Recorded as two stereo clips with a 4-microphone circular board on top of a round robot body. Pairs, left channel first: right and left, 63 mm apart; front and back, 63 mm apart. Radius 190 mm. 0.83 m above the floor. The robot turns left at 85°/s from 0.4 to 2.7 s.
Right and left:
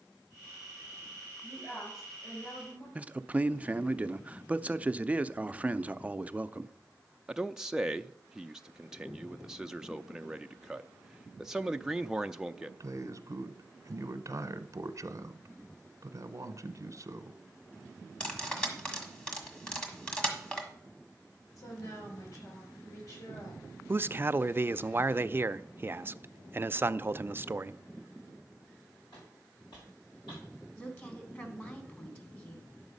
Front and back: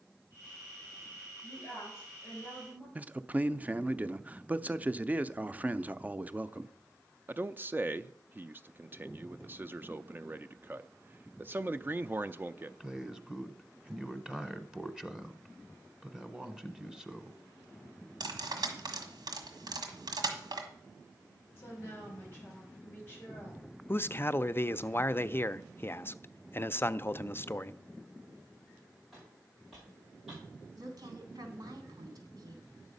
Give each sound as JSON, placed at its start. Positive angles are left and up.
{"t": 1.4, "sound": "a woman speaking", "azimuth_deg": 55, "distance_m": 6.5}
{"t": 3.0, "sound": "a man speaking", "azimuth_deg": 140, "distance_m": 0.7}
{"t": 7.3, "sound": "a man speaking", "azimuth_deg": 165, "distance_m": 0.6}
{"t": 12.8, "sound": "a man speaking", "azimuth_deg": 100, "distance_m": 1.0}
{"t": 18.2, "sound": "cutlery clinking", "azimuth_deg": -165, "distance_m": 1.5}
{"t": 21.6, "sound": "a woman speaking", "azimuth_deg": -60, "distance_m": 4.0}
{"t": 23.9, "sound": "a man speaking", "azimuth_deg": 45, "distance_m": 0.6}
{"t": 29.1, "sound": "footsteps", "azimuth_deg": -90, "distance_m": 5.0}
{"t": 30.8, "sound": "a woman speaking", "azimuth_deg": -155, "distance_m": 2.5}